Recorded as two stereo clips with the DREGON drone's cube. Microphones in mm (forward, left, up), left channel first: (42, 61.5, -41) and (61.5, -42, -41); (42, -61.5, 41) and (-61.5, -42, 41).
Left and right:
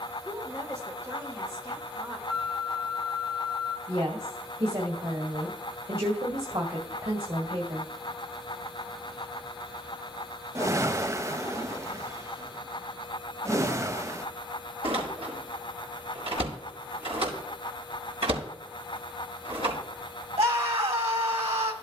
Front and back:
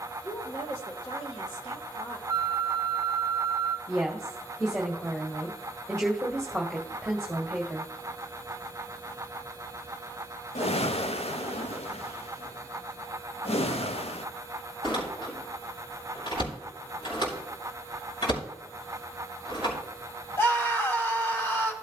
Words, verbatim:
You'll notice that Johnny has stepped on. Yes, he said inquiringly, and drew from his pocket pencil and paper.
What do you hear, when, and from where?
0.2 s a woman speaking: 20° right, 3.5 m
2.3 s a flute: 165° right, 0.7 m
3.9 s a woman speaking: 95° right, 2 m
10.6 s a whoosh: 15° right, 0.5 m
14.8 s a door slam: 55° right, 6 m
20.4 s a scream: 80° right, 2.5 m